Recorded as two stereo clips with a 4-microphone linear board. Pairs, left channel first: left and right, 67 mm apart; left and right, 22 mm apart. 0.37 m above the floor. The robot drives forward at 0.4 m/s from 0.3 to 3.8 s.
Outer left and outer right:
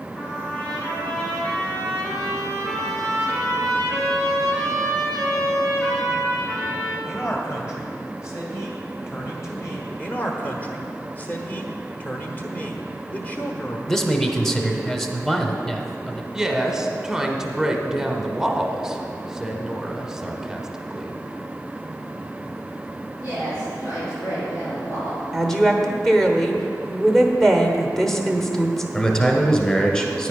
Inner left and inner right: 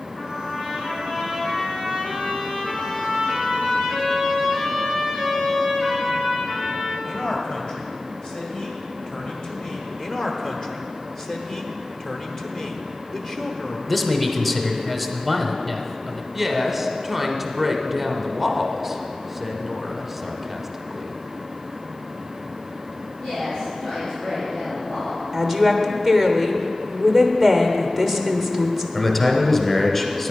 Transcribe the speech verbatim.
In our country, said he, turning to me. In our country, said he, turning to me. The children. This may be considered as the violent death of it. Yes, trying to break down the walls, said Nora sarcastically. Yes, trying to break down the walls. Had you acted fairly, you would have been, at this instant. From the time of his marriage, so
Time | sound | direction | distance
0.1 | a trumpet | 15° left (ahead or behind) | 3.5 m
7.0 | a man speaking | 45° left (ahead or behind) | 2 m
10.0 | a man speaking | 25° left (ahead or behind) | 0.9 m
13.9 | a man speaking | 5° left (ahead or behind) | 0.8 m
16.3 | a woman speaking | 10° right (ahead or behind) | 0.9 m
23.2 | a woman speaking | 65° left (ahead or behind) | 4 m
25.3 | a woman speaking | centre (ahead or behind) | 1.0 m
28.9 | a man speaking | 15° left (ahead or behind) | 1.4 m